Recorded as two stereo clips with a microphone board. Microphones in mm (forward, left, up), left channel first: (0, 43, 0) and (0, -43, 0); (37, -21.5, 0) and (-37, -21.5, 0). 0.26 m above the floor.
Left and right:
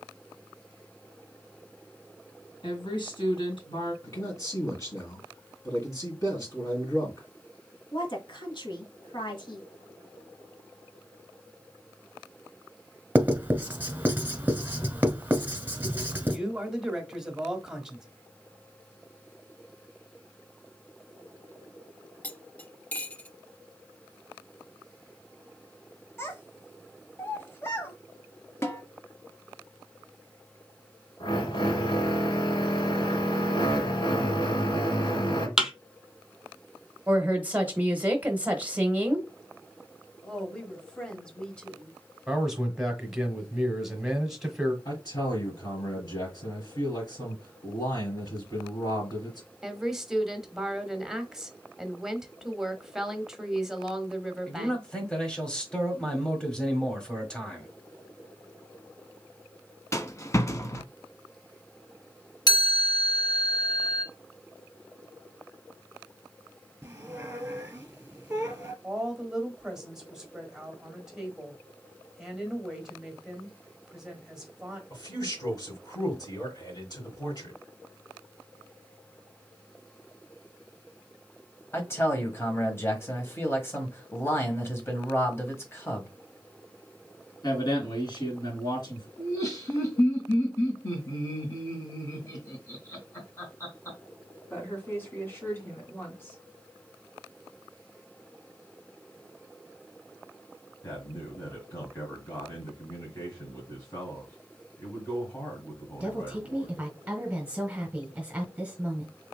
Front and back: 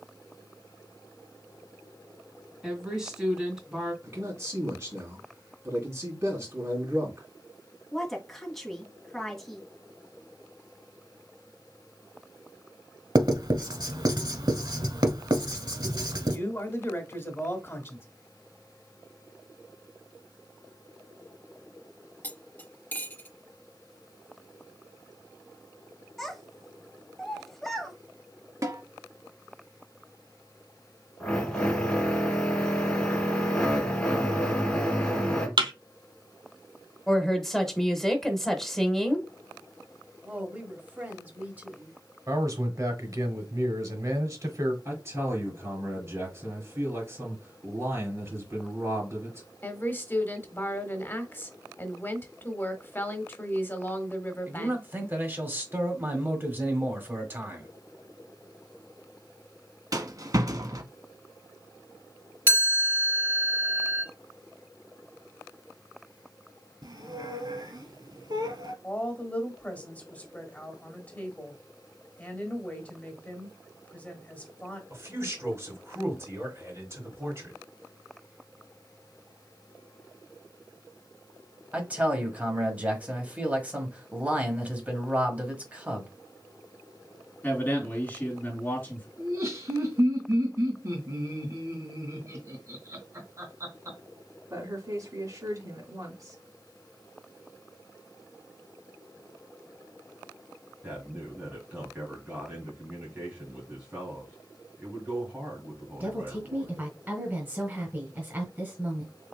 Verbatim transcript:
Every student bark. I cannot see much now, but I can see best when I am drunk. What a country, cried he. You are the directors of all conscience. Or heard such music and such singing? Oh, we were friends, we two. Ours went back again with mirrors and managed to fare... I tell you, Comrade Jackson, I feel like some lion that has been robbed of its... Every student borrowed an axe and went to work felling trees along the river bank. I do not think that I shall stir up my motives any more for a time. All the little presents were spread out on a table, and in a way to make them present as fine. A few strokes of cruelty are added to the portrait. I tell you, Comrade Jackson, I feel like some lion that has been robbed of its cub. Evidently, she had been watching. But her face reassured him at once. Dad knew that if Dunk ever got into communication with his fellows, it would go hard with the Devil take me if I've ever been so happy as at this moment.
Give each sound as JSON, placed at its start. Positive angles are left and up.
{"t": 2.6, "sound": "a woman speaking", "azimuth_deg": 100, "distance_m": 3.0}
{"t": 4.0, "sound": "a man speaking", "azimuth_deg": 135, "distance_m": 2.5}
{"t": 7.9, "sound": "a woman speaking", "azimuth_deg": 85, "distance_m": 1.6}
{"t": 13.2, "sound": "writing", "azimuth_deg": -160, "distance_m": 1.0}
{"t": 16.3, "sound": "a man speaking", "azimuth_deg": -10, "distance_m": 1.2}
{"t": 22.2, "sound": "cutlery clinking", "azimuth_deg": 35, "distance_m": 0.5}
{"t": 26.2, "sound": "a child speaking", "azimuth_deg": 80, "distance_m": 1.1}
{"t": 28.6, "sound": "a snare drum", "azimuth_deg": 145, "distance_m": 0.9}
{"t": 31.2, "sound": "a drill", "azimuth_deg": 75, "distance_m": 2.0}
{"t": 35.6, "sound": "a thud", "azimuth_deg": -175, "distance_m": 1.0}
{"t": 37.1, "sound": "a woman speaking", "azimuth_deg": -70, "distance_m": 0.9}
{"t": 40.2, "sound": "a woman speaking", "azimuth_deg": 155, "distance_m": 1.1}
{"t": 42.3, "sound": "a man speaking", "azimuth_deg": -175, "distance_m": 1.5}
{"t": 44.9, "sound": "a man speaking", "azimuth_deg": 130, "distance_m": 3.0}
{"t": 49.6, "sound": "a woman speaking", "azimuth_deg": -10, "distance_m": 1.0}
{"t": 54.5, "sound": "a man speaking", "azimuth_deg": 160, "distance_m": 1.5}
{"t": 59.9, "sound": "a rattle", "azimuth_deg": 145, "distance_m": 0.5}
{"t": 62.5, "sound": "a chime", "azimuth_deg": 125, "distance_m": 3.0}
{"t": 66.8, "sound": "a squeak", "azimuth_deg": -155, "distance_m": 1.3}
{"t": 68.8, "sound": "a woman speaking", "azimuth_deg": -20, "distance_m": 1.4}
{"t": 74.9, "sound": "a man speaking", "azimuth_deg": 130, "distance_m": 3.0}
{"t": 81.7, "sound": "a man speaking", "azimuth_deg": 125, "distance_m": 1.4}
{"t": 87.4, "sound": "a man speaking", "azimuth_deg": 60, "distance_m": 3.0}
{"t": 89.2, "sound": "laughter", "azimuth_deg": 140, "distance_m": 3.0}
{"t": 94.5, "sound": "a woman speaking", "azimuth_deg": 150, "distance_m": 2.0}
{"t": 100.8, "sound": "a man speaking", "azimuth_deg": 125, "distance_m": 2.0}
{"t": 106.0, "sound": "a woman speaking", "azimuth_deg": -145, "distance_m": 1.5}